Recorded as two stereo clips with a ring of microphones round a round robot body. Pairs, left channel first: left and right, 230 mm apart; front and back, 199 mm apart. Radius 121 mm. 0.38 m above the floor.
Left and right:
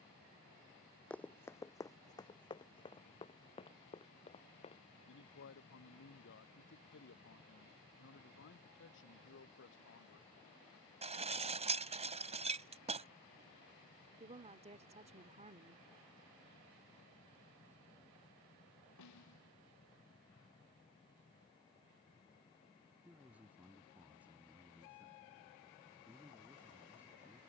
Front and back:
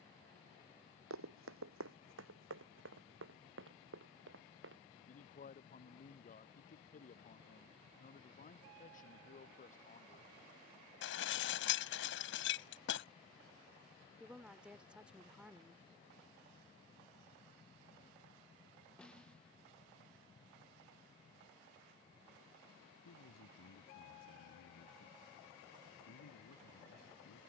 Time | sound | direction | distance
1.1 | running footsteps | 175° left | ?
5.1 | a man speaking | 50° left | ?
11.0 | dishes clattering | 25° right | ?
14.2 | a woman speaking | 100° right | ?
19.0 | a snare drum | 85° left | ?
23.1 | a man speaking | 5° right | ?